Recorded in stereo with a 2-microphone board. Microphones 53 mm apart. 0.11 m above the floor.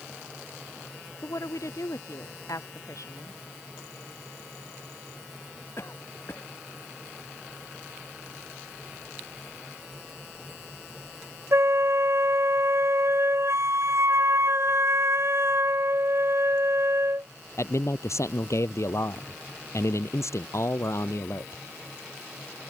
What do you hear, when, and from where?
1.2 s a woman speaking: 85° left
5.8 s a cough: 55° left (ahead or behind)
11.5 s a flute: 55° right (ahead or behind)
17.6 s a man speaking: 65° left (ahead or behind)